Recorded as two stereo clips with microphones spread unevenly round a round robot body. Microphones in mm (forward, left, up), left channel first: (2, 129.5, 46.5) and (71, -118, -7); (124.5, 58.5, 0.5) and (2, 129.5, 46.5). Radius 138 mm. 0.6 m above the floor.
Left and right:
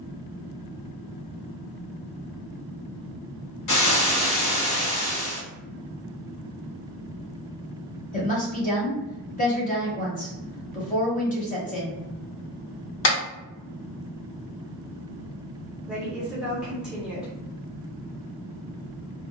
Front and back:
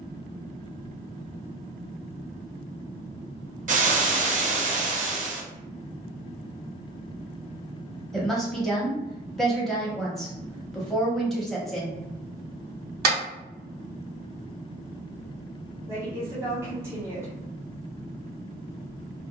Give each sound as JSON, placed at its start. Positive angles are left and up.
{"t": 3.7, "sound": "frying", "azimuth_deg": 125, "distance_m": 0.8}
{"t": 8.1, "sound": "a woman speaking", "azimuth_deg": 45, "distance_m": 1.2}
{"t": 13.0, "sound": "a clap", "azimuth_deg": 155, "distance_m": 1.7}
{"t": 15.9, "sound": "a woman speaking", "azimuth_deg": -115, "distance_m": 0.8}